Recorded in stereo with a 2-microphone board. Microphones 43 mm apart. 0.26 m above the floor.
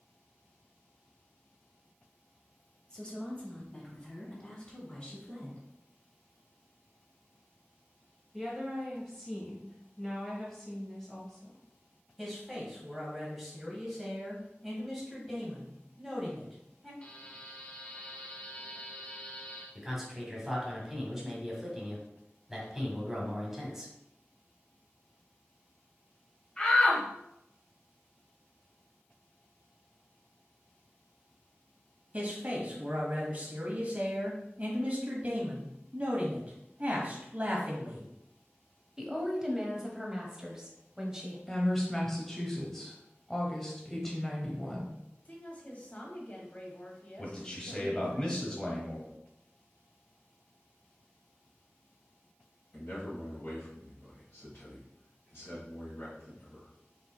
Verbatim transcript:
So Sir Lancelot met with her and asked her why she fled. The other I have seen, now I have seen this also. His face wore a rather serious air, and Mister Damon, noting it, and... You concentrate your thought on a pain which may be afflicting you. That pain will grow more intense. Ah! His face wore a rather serious air, and Mister Damon, noting it, asked laughingly. The only demands of her masters, when she... Amherst, Massachusetts, August eighteen ninety-one. Sing us his song again, brave Orpheus. What did she say about Missus Langholm? I never run away from anybody, said Teddy, his head more erect than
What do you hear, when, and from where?
2.9 s a woman speaking: 20° left (ahead or behind), 0.9 m; by 5.6 s 30° left (ahead or behind), 2.5 m
8.3 s a woman speaking: 10° left (ahead or behind), 1.6 m
12.2 s a man speaking: centre (ahead or behind), 1.7 m
17.0 s a buzzer: 30° left (ahead or behind), 1.1 m
19.8 s a man speaking: 10° right (ahead or behind), 1.5 m
26.6 s a shout: 25° left (ahead or behind), 1.1 m
32.1 s a man speaking: 35° right (ahead or behind), 1.2 m
39.0 s a woman speaking: 15° right (ahead or behind), 1.0 m
41.5 s a woman speaking: 10° left (ahead or behind), 0.9 m
45.2 s a woman speaking: 30° left (ahead or behind), 1.2 m
47.2 s a man speaking: 15° left (ahead or behind), 1.1 m
52.7 s a man speaking: 50° left (ahead or behind), 2 m